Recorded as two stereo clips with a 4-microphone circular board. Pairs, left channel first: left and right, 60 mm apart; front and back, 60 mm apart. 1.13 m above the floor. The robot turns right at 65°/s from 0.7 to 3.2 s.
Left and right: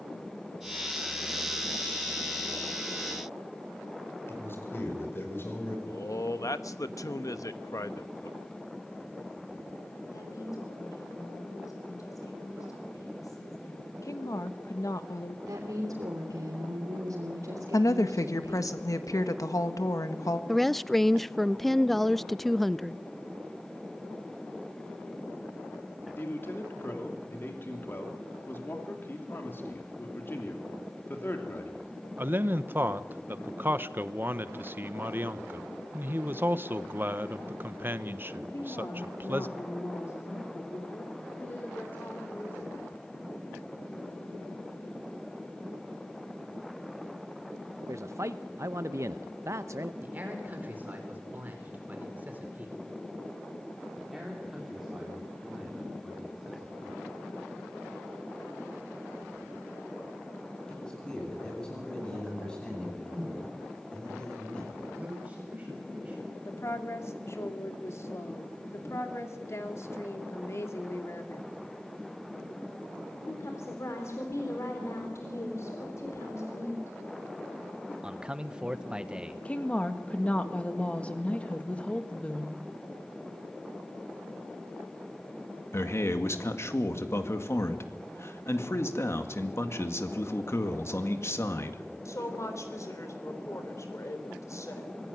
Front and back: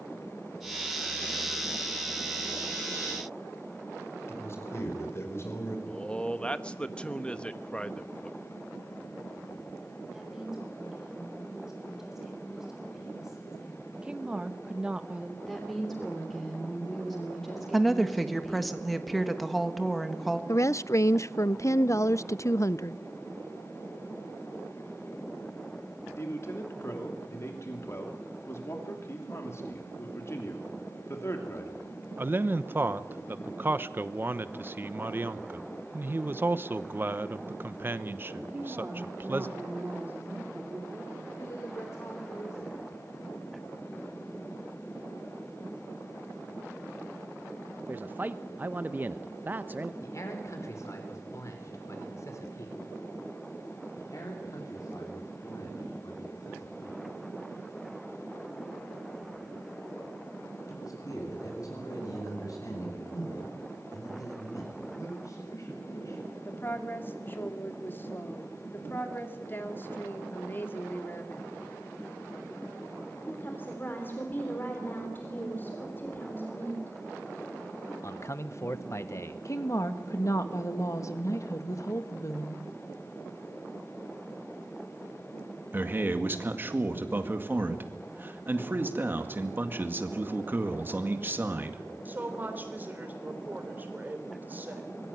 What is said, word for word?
It was clear that there was already... Oh, that's the tune, is it? Cried the cook. King Mark could not let that means go again. Another figure presently appeared at the hall door and called. The rest ranged from ten dollars to two hundred. A lieutenant colonel in eighteen twelve was Walker P. Pharmacy of Virginia, the third graduate. Olenin thought that Lukashka wanted to see Maryanka, and he was also glad of the companionship of such a pleasant... There's a fight, I want to be in it. Bats are in it. The arid countryside was blanched by the excessive heat. The arid countryside was blanched by the excessive heat. It was clear that there was already an understanding between them, and the progress shoreward was slow. The progress downstream amazingly rapid. Two cups of rice will be the right amount to use, or two pounds of meat. On coming forth by day, King Mark could not by the laws of knighthood withhold the boon. Her hair was cut short above her forehead, and frizzed out in bunches of little curls on each side. So much visitors and reporters were able to say.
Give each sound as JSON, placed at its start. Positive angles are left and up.
{"t": 4.3, "sound": "a man speaking", "azimuth_deg": 45, "distance_m": 4.5}
{"t": 5.9, "sound": "a man speaking", "azimuth_deg": 75, "distance_m": 1.1}
{"t": 10.1, "sound": "a woman speaking", "azimuth_deg": 100, "distance_m": 7.0}
{"t": 14.0, "sound": "a woman speaking", "azimuth_deg": 110, "distance_m": 1.2}
{"t": 15.5, "sound": "a woman speaking", "azimuth_deg": -85, "distance_m": 3.0}
{"t": 17.7, "sound": "a woman speaking", "azimuth_deg": 90, "distance_m": 1.6}
{"t": 20.5, "sound": "a woman speaking", "azimuth_deg": 5, "distance_m": 0.5}
{"t": 26.1, "sound": "a man speaking", "azimuth_deg": 40, "distance_m": 3.0}
{"t": 32.2, "sound": "a man speaking", "azimuth_deg": -135, "distance_m": 1.0}
{"t": 38.5, "sound": "a woman speaking", "azimuth_deg": 120, "distance_m": 2.5}
{"t": 41.4, "sound": "a woman speaking", "azimuth_deg": 35, "distance_m": 2.5}
{"t": 47.9, "sound": "a man speaking", "azimuth_deg": -125, "distance_m": 0.6}
{"t": 50.0, "sound": "a man speaking", "azimuth_deg": -30, "distance_m": 4.5}
{"t": 54.0, "sound": "a man speaking", "azimuth_deg": 0, "distance_m": 3.5}
{"t": 60.7, "sound": "a man speaking", "azimuth_deg": 15, "distance_m": 9.5}
{"t": 65.0, "sound": "a man speaking", "azimuth_deg": -25, "distance_m": 7.0}
{"t": 66.4, "sound": "a woman speaking", "azimuth_deg": 55, "distance_m": 2.5}
{"t": 73.3, "sound": "a woman speaking", "azimuth_deg": 55, "distance_m": 4.0}
{"t": 78.0, "sound": "a man speaking", "azimuth_deg": -20, "distance_m": 1.0}
{"t": 79.5, "sound": "a woman speaking", "azimuth_deg": 25, "distance_m": 1.9}
{"t": 85.7, "sound": "a man speaking", "azimuth_deg": 130, "distance_m": 2.0}
{"t": 92.0, "sound": "a woman speaking", "azimuth_deg": 120, "distance_m": 3.5}